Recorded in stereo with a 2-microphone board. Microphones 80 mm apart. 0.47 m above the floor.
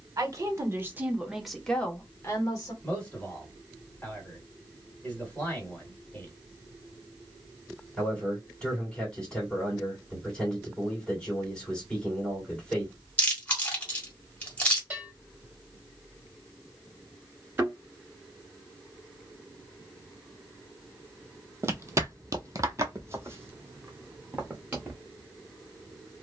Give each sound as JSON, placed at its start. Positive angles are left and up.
{"t": 0.2, "sound": "a woman speaking", "side_deg": -45, "distance_m": 1.1}
{"t": 2.8, "sound": "a man speaking", "side_deg": 15, "distance_m": 1.7}
{"t": 8.0, "sound": "a man speaking", "side_deg": 10, "distance_m": 2.5}
{"t": 13.2, "sound": "chewing", "side_deg": 15, "distance_m": 1.5}
{"t": 14.9, "sound": "a bell", "side_deg": -20, "distance_m": 2.0}
{"t": 17.6, "sound": "a thud", "side_deg": -25, "distance_m": 1.8}
{"t": 21.6, "sound": "footsteps", "side_deg": -30, "distance_m": 0.7}